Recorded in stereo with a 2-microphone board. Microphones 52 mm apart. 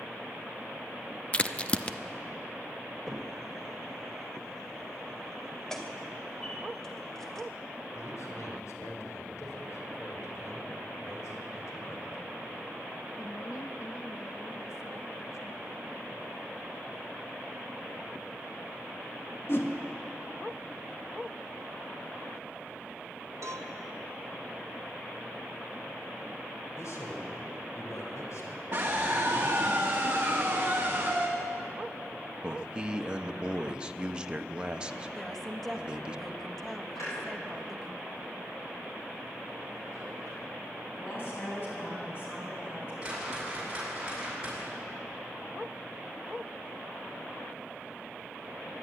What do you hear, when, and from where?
1.3 s a crack: 25° left (ahead or behind), 0.7 m
3.1 s a crack: 10° left (ahead or behind), 2 m
8.0 s a man speaking: 70° left (ahead or behind), 4.5 m
13.2 s a woman speaking: 75° left (ahead or behind), 1.2 m
19.5 s a whoosh: 50° left (ahead or behind), 1.6 m
23.4 s a cowbell: 70° right (ahead or behind), 1.7 m
26.8 s a man speaking: 70° left (ahead or behind), 3.5 m
28.7 s a scream: 40° right (ahead or behind), 1.7 m
32.4 s a man speaking: 15° right (ahead or behind), 1.0 m
35.1 s a woman speaking: 5° left (ahead or behind), 1.6 m
37.0 s a clunk: 80° left, 9.5 m
40.9 s a woman speaking: 40° left (ahead or behind), 9 m
43.0 s a whoosh: 15° right (ahead or behind), 7.5 m